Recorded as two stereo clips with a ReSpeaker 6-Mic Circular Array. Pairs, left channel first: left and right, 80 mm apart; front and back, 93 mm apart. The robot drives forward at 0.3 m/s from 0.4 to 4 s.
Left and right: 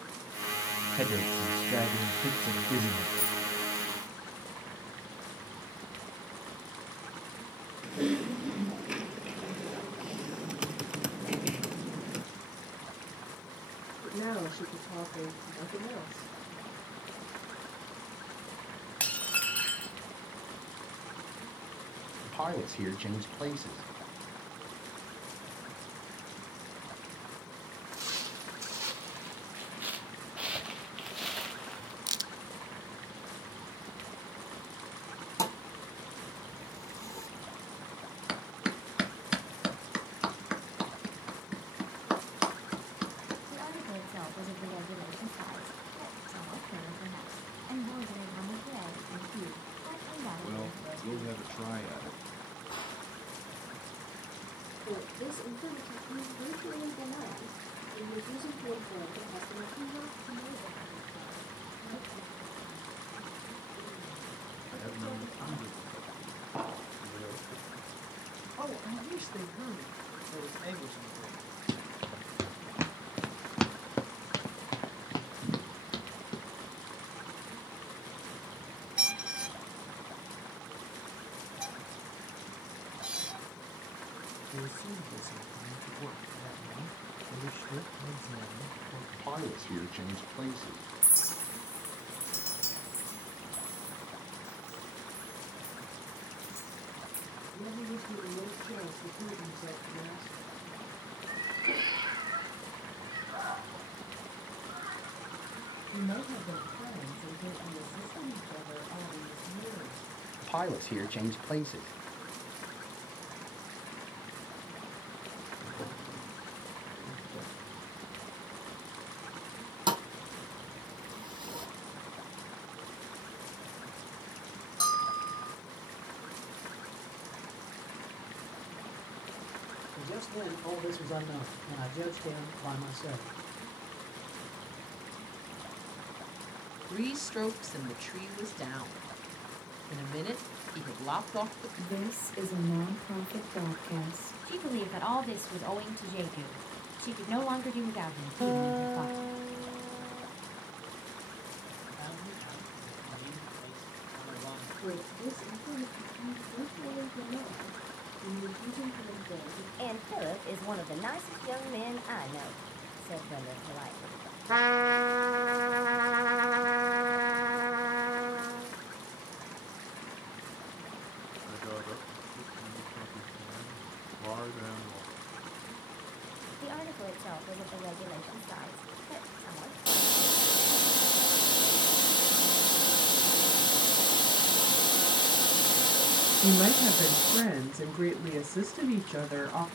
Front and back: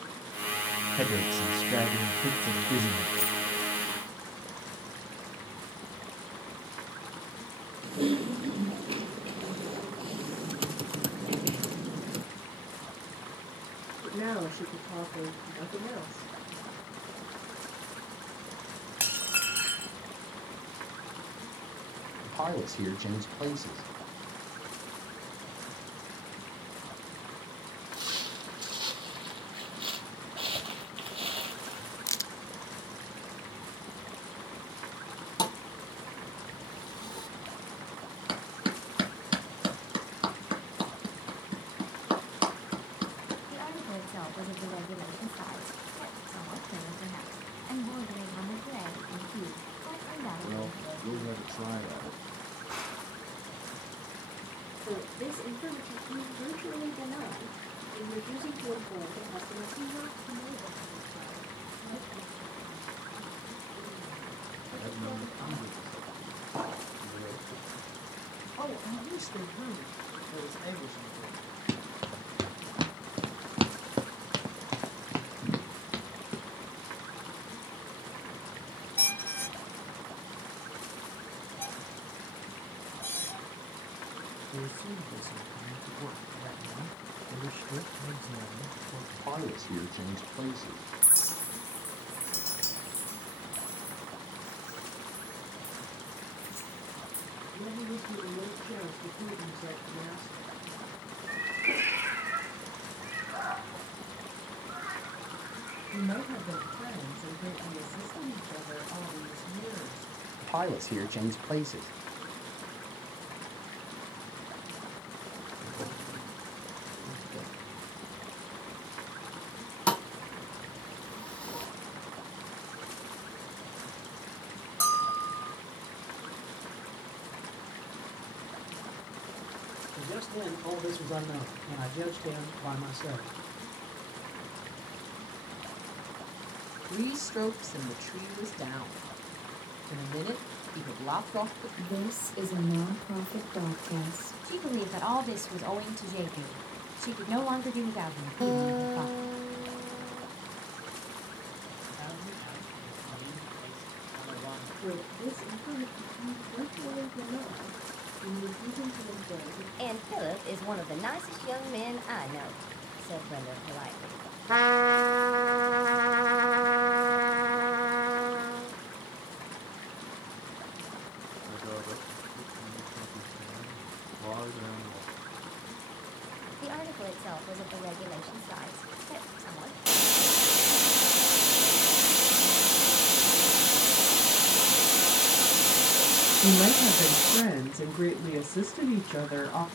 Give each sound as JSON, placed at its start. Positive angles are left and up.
{"t": 1.0, "sound": "a man speaking", "azimuth_deg": -70, "distance_m": 0.9}
{"t": 3.2, "sound": "a dropped coin", "azimuth_deg": 60, "distance_m": 1.5}
{"t": 7.8, "sound": "typing on a keyboard", "azimuth_deg": -165, "distance_m": 0.7}
{"t": 14.0, "sound": "a woman speaking", "azimuth_deg": 120, "distance_m": 3.5}
{"t": 19.0, "sound": "dishes clattering", "azimuth_deg": 140, "distance_m": 1.0}
{"t": 22.3, "sound": "a man speaking", "azimuth_deg": -160, "distance_m": 1.8}
{"t": 27.9, "sound": "footsteps", "azimuth_deg": -140, "distance_m": 3.0}
{"t": 32.1, "sound": "a crack", "azimuth_deg": -55, "distance_m": 0.5}
{"t": 35.4, "sound": "a thud", "azimuth_deg": 40, "distance_m": 1.0}
{"t": 38.3, "sound": "a clap", "azimuth_deg": -170, "distance_m": 2.5}
{"t": 43.5, "sound": "a woman speaking", "azimuth_deg": -60, "distance_m": 2.0}
{"t": 50.4, "sound": "a man speaking", "azimuth_deg": 165, "distance_m": 1.9}
{"t": 52.7, "sound": "a gunshot", "azimuth_deg": 90, "distance_m": 4.0}
{"t": 54.9, "sound": "a woman speaking", "azimuth_deg": 100, "distance_m": 4.0}
{"t": 59.8, "sound": "a woman speaking", "azimuth_deg": 145, "distance_m": 4.0}
{"t": 64.7, "sound": "a man speaking", "azimuth_deg": 155, "distance_m": 3.0}
{"t": 66.5, "sound": "an explosion", "azimuth_deg": -145, "distance_m": 0.8}
{"t": 68.6, "sound": "a man speaking", "azimuth_deg": -30, "distance_m": 1.6}
{"t": 71.7, "sound": "running footsteps", "azimuth_deg": -120, "distance_m": 1.6}
{"t": 75.4, "sound": "a thud", "azimuth_deg": -95, "distance_m": 2.5}
{"t": 79.0, "sound": "a squeak", "azimuth_deg": -25, "distance_m": 0.7}
{"t": 84.5, "sound": "a man speaking", "azimuth_deg": 125, "distance_m": 1.7}
{"t": 89.1, "sound": "a man speaking", "azimuth_deg": -160, "distance_m": 1.5}
{"t": 91.0, "sound": "a clink", "azimuth_deg": 50, "distance_m": 0.7}
{"t": 97.5, "sound": "a woman speaking", "azimuth_deg": 130, "distance_m": 3.5}
{"t": 101.3, "sound": "a cat meowing", "azimuth_deg": -115, "distance_m": 0.9}
{"t": 105.9, "sound": "a woman speaking", "azimuth_deg": 95, "distance_m": 5.5}
{"t": 110.4, "sound": "a man speaking", "azimuth_deg": 150, "distance_m": 1.2}
{"t": 115.6, "sound": "a drawer", "azimuth_deg": 135, "distance_m": 2.0}
{"t": 119.9, "sound": "a thud", "azimuth_deg": -75, "distance_m": 1.6}
{"t": 124.8, "sound": "a bell", "azimuth_deg": 65, "distance_m": 2.0}
{"t": 129.9, "sound": "a man speaking", "azimuth_deg": 140, "distance_m": 6.0}
{"t": 136.9, "sound": "a woman speaking", "azimuth_deg": 175, "distance_m": 1.5}
{"t": 141.8, "sound": "a woman speaking", "azimuth_deg": 155, "distance_m": 4.0}
{"t": 144.4, "sound": "a woman speaking", "azimuth_deg": 140, "distance_m": 1.7}
{"t": 148.4, "sound": "a guitar", "azimuth_deg": -150, "distance_m": 1.1}
{"t": 152.0, "sound": "a man speaking", "azimuth_deg": 130, "distance_m": 5.0}
{"t": 154.8, "sound": "a woman speaking", "azimuth_deg": 105, "distance_m": 4.0}
{"t": 159.8, "sound": "a woman speaking", "azimuth_deg": 75, "distance_m": 1.3}
{"t": 164.5, "sound": "a trumpet", "azimuth_deg": -130, "distance_m": 0.8}
{"t": 171.4, "sound": "a man speaking", "azimuth_deg": 180, "distance_m": 1.9}
{"t": 176.6, "sound": "a woman speaking", "azimuth_deg": 110, "distance_m": 1.0}
{"t": 179.9, "sound": "a hiss", "azimuth_deg": 95, "distance_m": 2.0}
{"t": 186.4, "sound": "a woman speaking", "azimuth_deg": -45, "distance_m": 1.7}